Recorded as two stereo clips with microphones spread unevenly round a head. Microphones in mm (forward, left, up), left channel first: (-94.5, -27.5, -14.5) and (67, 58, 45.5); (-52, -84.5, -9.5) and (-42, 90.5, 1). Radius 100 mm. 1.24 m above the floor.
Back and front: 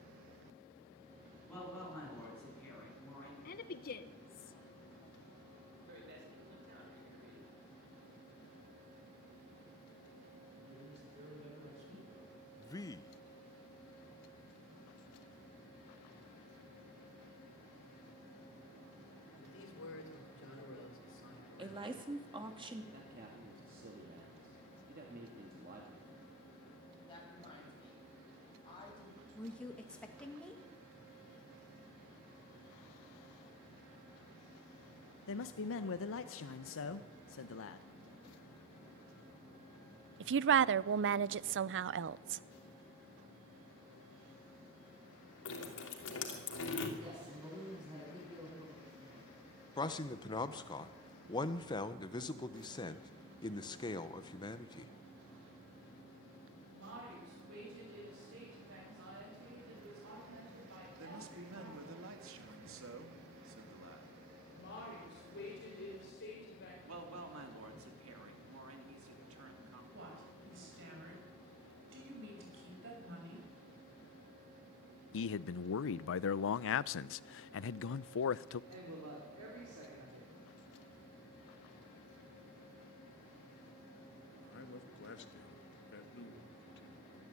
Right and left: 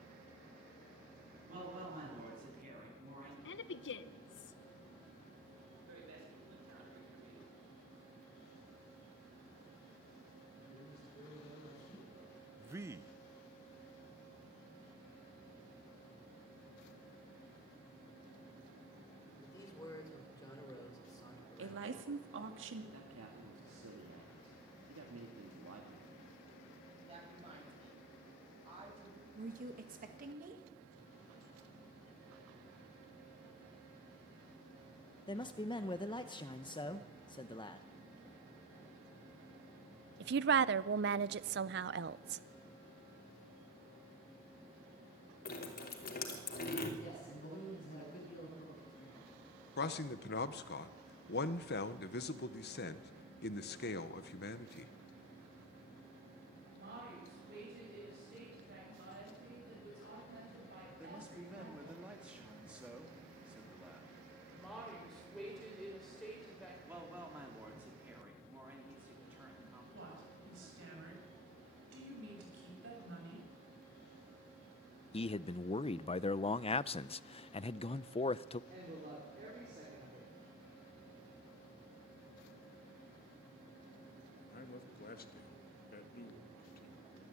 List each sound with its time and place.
1.5 s a woman speaking: 125° left, 10 m
3.5 s a woman speaking: 110° right, 0.8 m
5.9 s a man speaking: 60° left, 6.5 m
10.6 s a man speaking: 30° right, 9.5 m
12.6 s a man speaking: 160° left, 0.7 m
19.4 s a man speaking: 165° right, 5 m
21.6 s a woman speaking: 95° left, 2.5 m
22.9 s a man speaking: 70° left, 2.5 m
27.1 s a woman speaking: 140° left, 8.5 m
29.4 s a woman speaking: 130° left, 1.9 m
35.3 s a man speaking: 160° right, 0.8 m
40.2 s a woman speaking: 55° left, 0.6 m
45.5 s dripping: 130° right, 3 m
47.0 s a man speaking: 40° right, 10 m
49.8 s a man speaking: 100° right, 1.1 m
56.7 s a woman speaking: 40° left, 7.5 m
61.0 s a man speaking: straight ahead, 2 m
64.5 s a woman speaking: straight behind, 4.5 m
66.8 s a woman speaking: 5° left, 3.5 m
69.9 s a woman speaking: 50° left, 7 m
75.1 s a man speaking: 150° right, 0.6 m
78.7 s a woman speaking: 30° left, 4 m
84.4 s a man speaking: 130° right, 1.7 m